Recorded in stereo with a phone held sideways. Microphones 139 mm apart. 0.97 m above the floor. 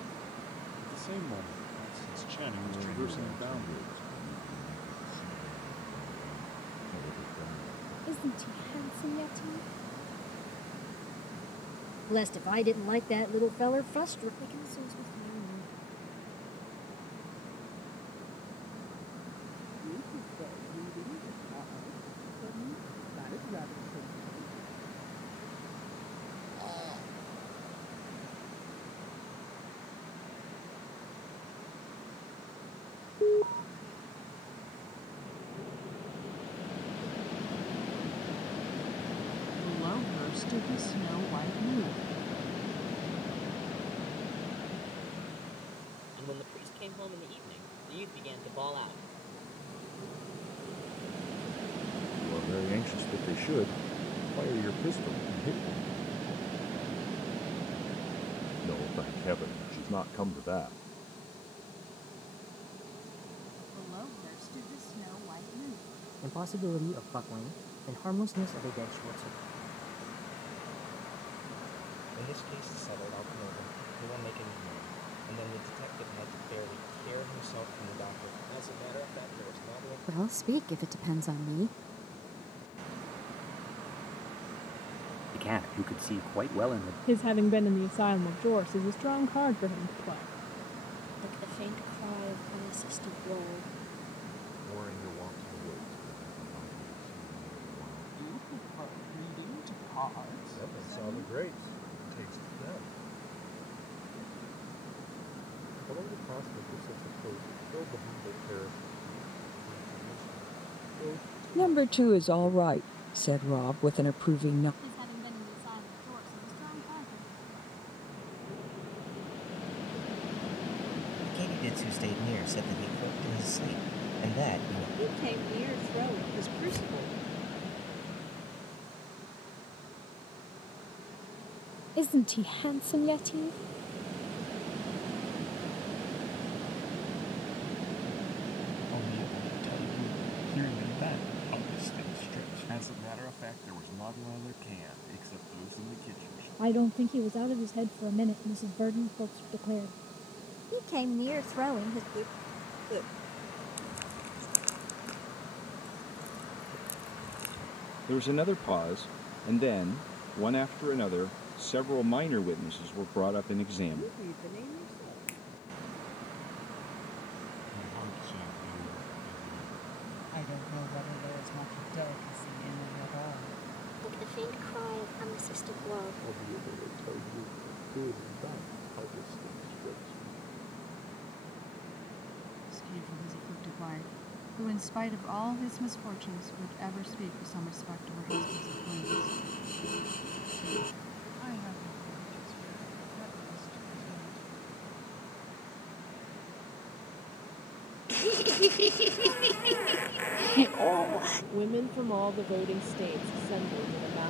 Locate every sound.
0.8 s a man speaking: 45° right (ahead or behind)
2.6 s a man speaking: 75° left (ahead or behind)
8.1 s a woman speaking: 70° left (ahead or behind)
12.1 s a woman speaking: 65° left (ahead or behind)
14.4 s a woman speaking: 75° left (ahead or behind)
19.8 s a woman speaking: 25° right (ahead or behind)
26.6 s a squeak: 30° right (ahead or behind)
33.2 s an alarm: 75° left (ahead or behind)
39.6 s a woman speaking: 30° left (ahead or behind)
46.2 s a man speaking: 55° right (ahead or behind)
52.2 s a man speaking: 20° left (ahead or behind)
58.6 s a man speaking: 25° left (ahead or behind)
63.7 s a woman speaking: 25° right (ahead or behind)
66.2 s a man speaking: 25° right (ahead or behind)
72.2 s a man speaking: 50° left (ahead or behind)
78.5 s a man speaking: 35° left (ahead or behind)
80.1 s a woman speaking: 25° right (ahead or behind)
85.3 s a man speaking: 10° right (ahead or behind)
87.1 s a woman speaking: 60° left (ahead or behind)
91.2 s a woman speaking: 65° right (ahead or behind)
94.7 s a man speaking: 10° left (ahead or behind)
98.2 s a woman speaking: 30° left (ahead or behind)
100.5 s a man speaking: 20° left (ahead or behind)
105.9 s a man speaking: 30° right (ahead or behind)
111.5 s a woman speaking: 35° left (ahead or behind)
114.8 s a woman speaking: 35° right (ahead or behind)
121.2 s a man speaking: 65° left (ahead or behind)
125.0 s a woman speaking: 80° right
126.7 s tearing paper: 60° left (ahead or behind)
132.0 s a woman speaking: 40° left (ahead or behind)
138.9 s a man speaking: 70° left (ahead or behind)
142.7 s a man speaking: 15° right (ahead or behind)
146.6 s a woman speaking: 55° right (ahead or behind)
150.7 s a woman speaking: 20° right (ahead or behind)
152.1 s a woman speaking: 65° right (ahead or behind)
153.8 s crushing: 15° right (ahead or behind)
158.1 s a man speaking: 45° left (ahead or behind)
163.9 s a woman speaking: 75° left (ahead or behind)
165.3 s a finger snap: 15° left (ahead or behind)
167.7 s a man speaking: 60° right (ahead or behind)
170.3 s a woman speaking: 85° left
174.0 s a woman speaking: 5° right (ahead or behind)
176.2 s a man speaking: 45° right (ahead or behind)
182.7 s a woman speaking: 5° right (ahead or behind)
188.3 s dishes clattering: 85° left
191.4 s a woman speaking: 5° right (ahead or behind)
198.1 s laughter: 15° left (ahead or behind)
201.5 s a woman speaking: 50° right (ahead or behind)